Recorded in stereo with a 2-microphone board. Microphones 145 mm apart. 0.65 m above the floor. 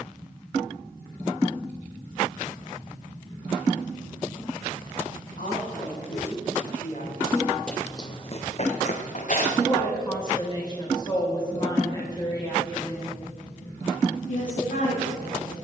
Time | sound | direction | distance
5.4 | a woman speaking | 70° left (ahead or behind) | 7 m
7.7 | running footsteps | 5° left (ahead or behind) | 0.8 m
9.7 | a woman speaking | 30° left (ahead or behind) | 2.5 m
14.3 | a woman speaking | 70° left (ahead or behind) | 4.5 m